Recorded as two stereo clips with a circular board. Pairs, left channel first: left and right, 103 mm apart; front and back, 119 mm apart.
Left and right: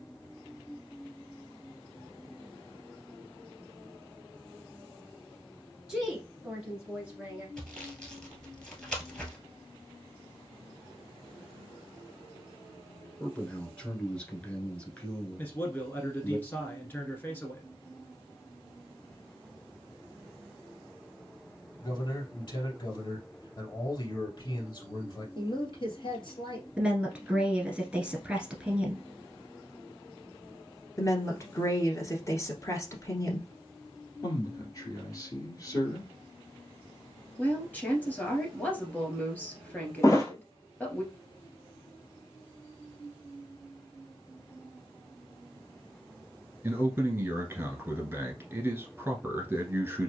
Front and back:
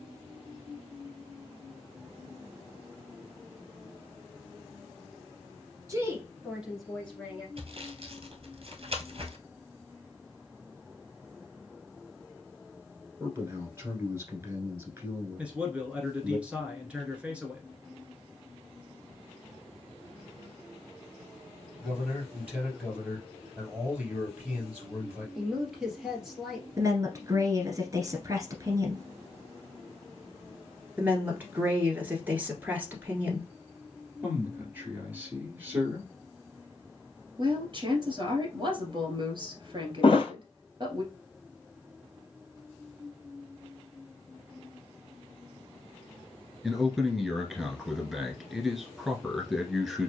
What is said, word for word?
Gee! Thornton's voice rang out. Erpenhow turned to his companions appealingly. Miss Woodville uttered a deep sigh and turned her face away. Governor, Lieutenant Governor, and all the Europeans were invited. He moved his head slightly. The men looked grave as if they suppressed opinion. The men looked grave as if they suppressed opinion. From the country, I see, sir. Well, chances are it was a bull moose, Frank admitted. But we... In opening your account with a bank, it is proper that you should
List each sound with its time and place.
5.9 s a woman speaking: 175° right, 1.6 m; by 7.5 s 40° right, 1.6 m
7.6 s sawing: 170° left, 1.2 m
13.2 s a man speaking: 150° left, 1.2 m
15.4 s a man speaking: 120° left, 1.2 m
21.8 s a man speaking: 105° left, 2.5 m
25.4 s a woman speaking: 95° left, 1.8 m
26.8 s a woman speaking: 160° right, 1.2 m
31.0 s a woman speaking: 120° left, 1.4 m
34.2 s a man speaking: 115° left, 1.9 m
37.4 s a woman speaking: 160° left, 1.6 m
40.0 s a thud: 35° left, 1.1 m
46.6 s a man speaking: 95° right, 1.2 m